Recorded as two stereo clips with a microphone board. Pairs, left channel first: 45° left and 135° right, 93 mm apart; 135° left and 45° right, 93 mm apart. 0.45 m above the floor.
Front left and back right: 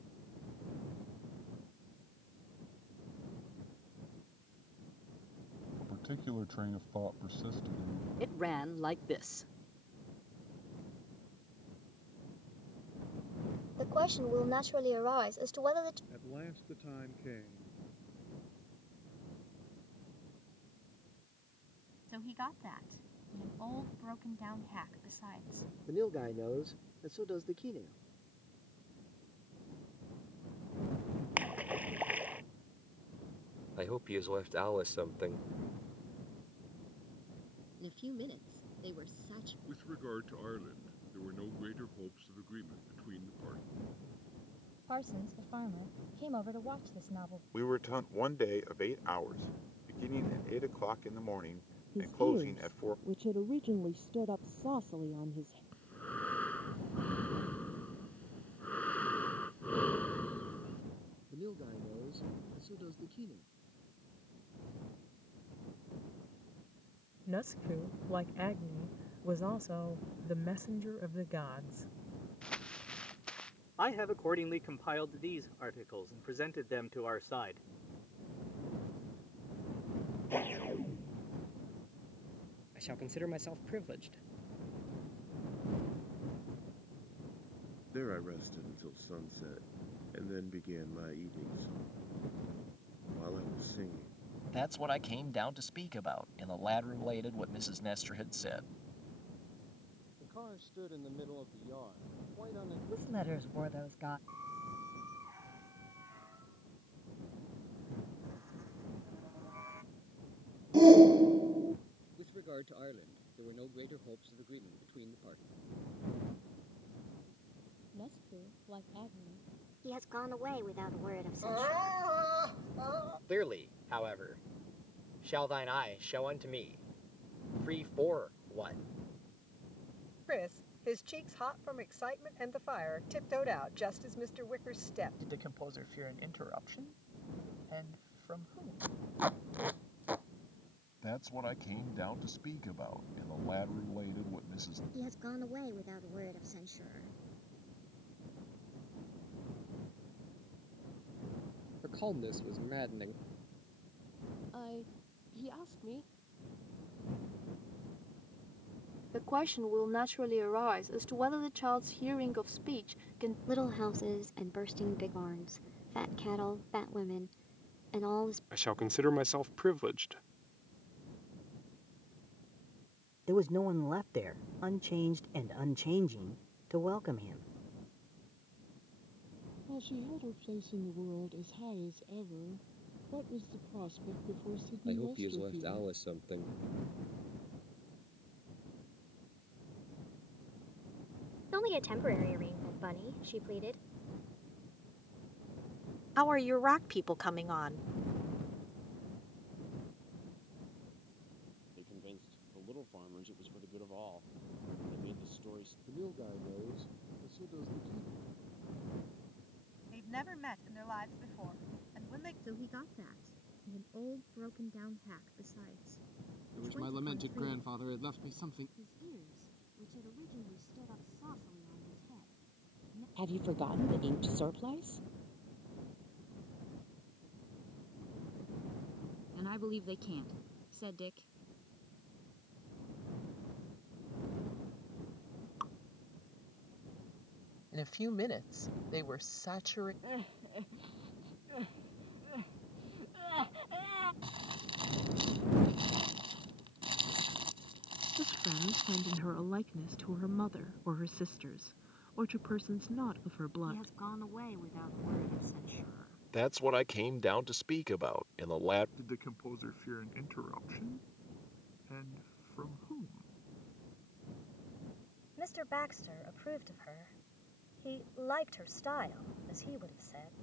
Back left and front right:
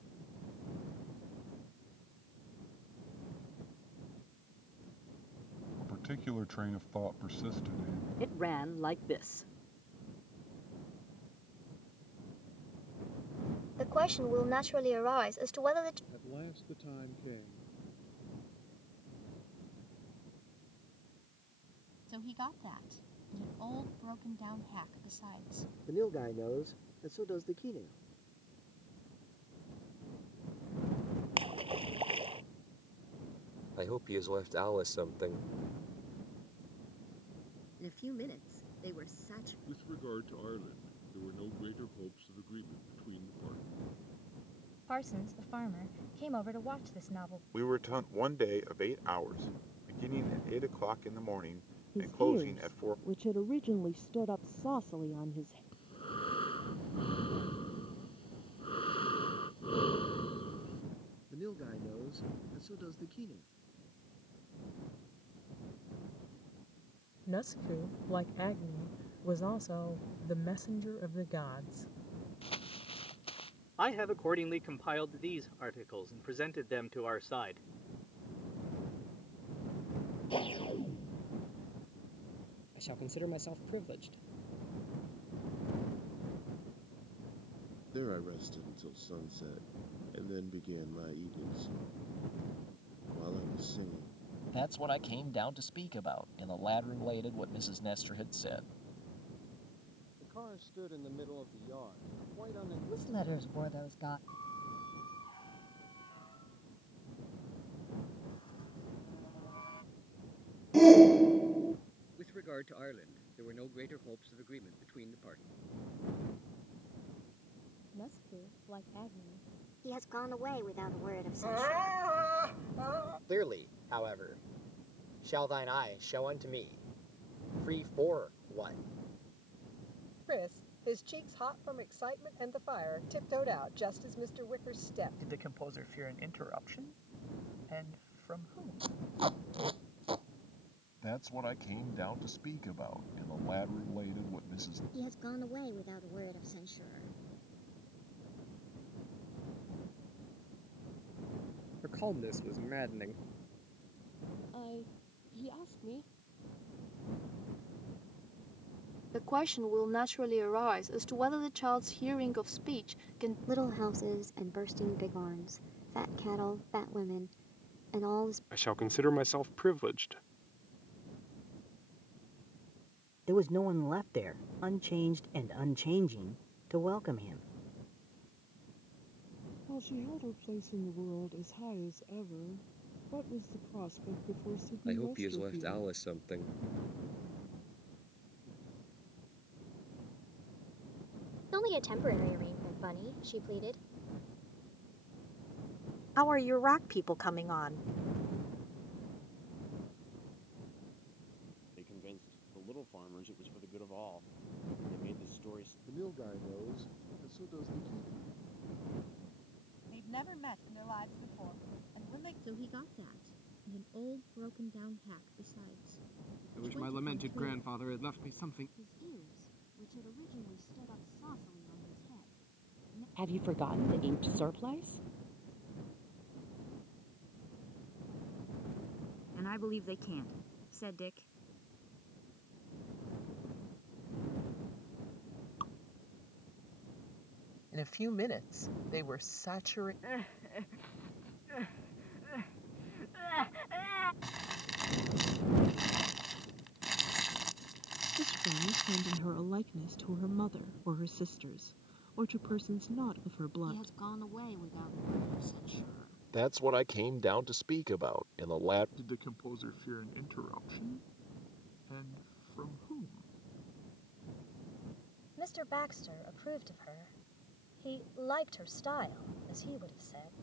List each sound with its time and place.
5.8 s a man speaking: 130° right
8.2 s a man speaking: 130° left
13.8 s a woman speaking: 125° right
16.1 s a man speaking: 115° left
22.1 s a woman speaking: 65° right
25.9 s a man speaking: 155° left
31.4 s a splash: 60° right
33.8 s a man speaking: 65° right
37.8 s a woman speaking: 165° right
39.7 s a man speaking: 140° left
44.9 s a woman speaking: 135° right
47.5 s a man speaking: straight ahead
52.0 s a woman speaking: 145° right
55.7 s breathing: 120° left
61.3 s a man speaking: 130° right
67.3 s a woman speaking: 170° left
72.4 s crumpling: 125° left
73.8 s a man speaking: 70° left
80.3 s a whoosh: 110° left
82.8 s a man speaking: 145° left
87.9 s a man speaking: 65° right
94.5 s a man speaking: 135° left
100.2 s a man speaking: 95° right
102.9 s a woman speaking: 155° left
104.3 s a squeak: 165° left
110.7 s a shout: 135° right
112.2 s a man speaking: 145° right
117.9 s a woman speaking: 160° right
119.8 s a woman speaking: 175° left
121.4 s crying: 110° right
123.3 s a man speaking: 65° right
130.3 s a woman speaking: 55° right
135.2 s a man speaking: 100° right
138.8 s tape being pulled: 65° right
141.0 s a man speaking: 90° left
144.9 s a woman speaking: 175° left
151.8 s a man speaking: 105° right
154.5 s a woman speaking: 130° left
159.1 s a woman speaking: 110° right
163.5 s a woman speaking: 25° right
168.5 s a man speaking: 170° left
173.3 s a man speaking: 95° right
179.7 s a woman speaking: 165° right
184.8 s a man speaking: 140° right
191.5 s a woman speaking: 70° right
196.2 s a woman speaking: 140° left
201.8 s a man speaking: 155° right
205.8 s a man speaking: 145° right
209.9 s a woman speaking: 130° left
212.4 s a woman speaking: 75° right
216.6 s a man speaking: 155° right
218.8 s a woman speaking: straight behind
223.2 s a woman speaking: 120° right
229.3 s a woman speaking: 160° right
235.6 s dripping: 140° left
237.7 s a woman speaking: 85° left
240.0 s crying: 155° right
244.2 s crumpling: 135° right
248.2 s a woman speaking: 60° right
253.7 s a woman speaking: 110° left
256.3 s a man speaking: 45° right
259.0 s a man speaking: 105° left
265.4 s a woman speaking: 105° left